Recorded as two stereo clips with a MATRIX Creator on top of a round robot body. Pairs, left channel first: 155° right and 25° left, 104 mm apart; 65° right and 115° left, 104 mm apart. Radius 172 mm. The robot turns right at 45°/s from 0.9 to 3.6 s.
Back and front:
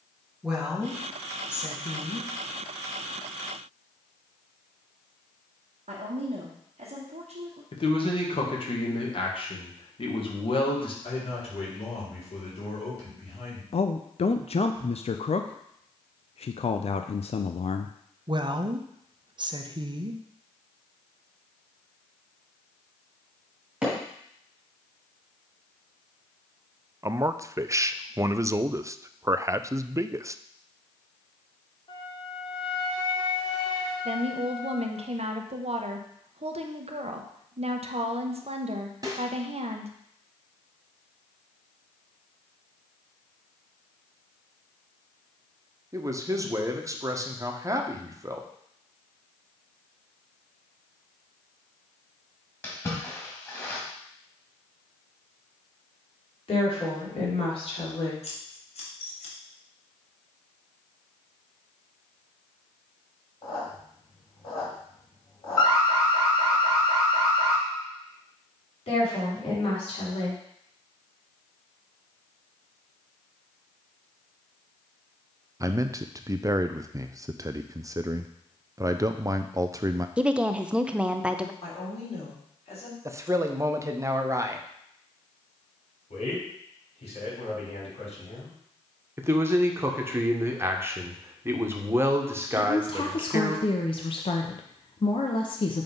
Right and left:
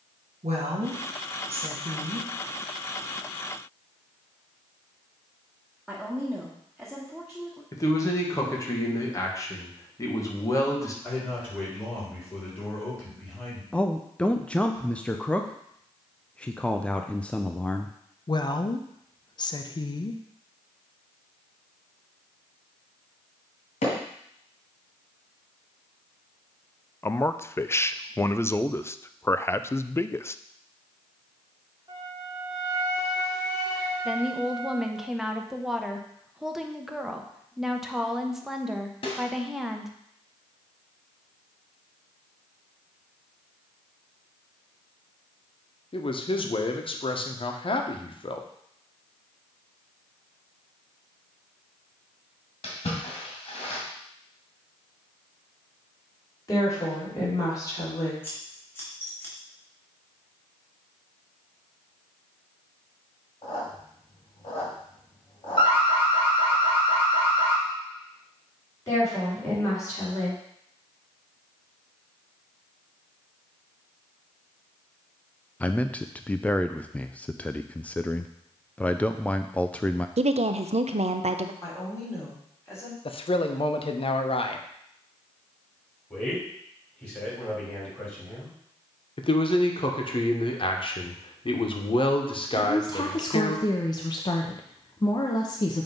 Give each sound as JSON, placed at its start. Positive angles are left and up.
{"t": 0.4, "sound": "a woman speaking", "azimuth_deg": 105, "distance_m": 2.5}
{"t": 5.9, "sound": "a woman speaking", "azimuth_deg": 25, "distance_m": 1.4}
{"t": 7.7, "sound": "a man speaking", "azimuth_deg": -125, "distance_m": 1.7}
{"t": 11.0, "sound": "a man speaking", "azimuth_deg": -135, "distance_m": 4.0}
{"t": 13.7, "sound": "a man speaking", "azimuth_deg": -145, "distance_m": 0.5}
{"t": 18.3, "sound": "a woman speaking", "azimuth_deg": -20, "distance_m": 0.7}
{"t": 23.8, "sound": "hammering", "azimuth_deg": -60, "distance_m": 1.7}
{"t": 27.0, "sound": "a man speaking", "azimuth_deg": -20, "distance_m": 0.6}
{"t": 31.9, "sound": "a flute", "azimuth_deg": 165, "distance_m": 1.5}
{"t": 34.0, "sound": "a woman speaking", "azimuth_deg": 25, "distance_m": 1.0}
{"t": 39.0, "sound": "a snare drum", "azimuth_deg": -35, "distance_m": 1.3}
{"t": 45.9, "sound": "a man speaking", "azimuth_deg": -35, "distance_m": 1.0}
{"t": 52.6, "sound": "a splash", "azimuth_deg": -90, "distance_m": 2.5}
{"t": 56.5, "sound": "a woman speaking", "azimuth_deg": -125, "distance_m": 3.0}
{"t": 58.2, "sound": "scissors", "azimuth_deg": -135, "distance_m": 2.5}
{"t": 63.4, "sound": "a squeak", "azimuth_deg": -110, "distance_m": 2.5}
{"t": 65.6, "sound": "an alarm", "azimuth_deg": -105, "distance_m": 3.5}
{"t": 68.9, "sound": "a woman speaking", "azimuth_deg": -125, "distance_m": 4.0}
{"t": 75.6, "sound": "a man speaking", "azimuth_deg": 0, "distance_m": 0.5}
{"t": 80.2, "sound": "a woman speaking", "azimuth_deg": 105, "distance_m": 0.6}
{"t": 81.6, "sound": "a woman speaking", "azimuth_deg": -135, "distance_m": 3.0}
{"t": 83.0, "sound": "a man speaking", "azimuth_deg": -40, "distance_m": 0.8}
{"t": 86.1, "sound": "a man speaking", "azimuth_deg": -140, "distance_m": 4.0}
{"t": 89.2, "sound": "a man speaking", "azimuth_deg": -40, "distance_m": 1.2}
{"t": 92.6, "sound": "a woman speaking", "azimuth_deg": -120, "distance_m": 0.7}